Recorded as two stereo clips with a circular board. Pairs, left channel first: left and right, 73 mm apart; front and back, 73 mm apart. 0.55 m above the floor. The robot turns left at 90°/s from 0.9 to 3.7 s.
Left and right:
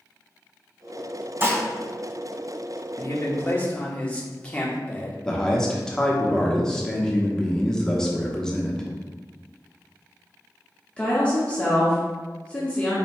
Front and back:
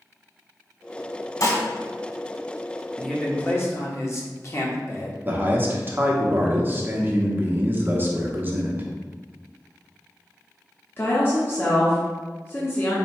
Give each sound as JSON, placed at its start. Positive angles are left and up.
{"t": 1.4, "sound": "dishes clattering", "azimuth_deg": -35, "distance_m": 0.9}
{"t": 3.0, "sound": "a man speaking", "azimuth_deg": 90, "distance_m": 0.9}
{"t": 5.2, "sound": "a man speaking", "azimuth_deg": 165, "distance_m": 0.8}
{"t": 11.0, "sound": "a woman speaking", "azimuth_deg": 30, "distance_m": 1.0}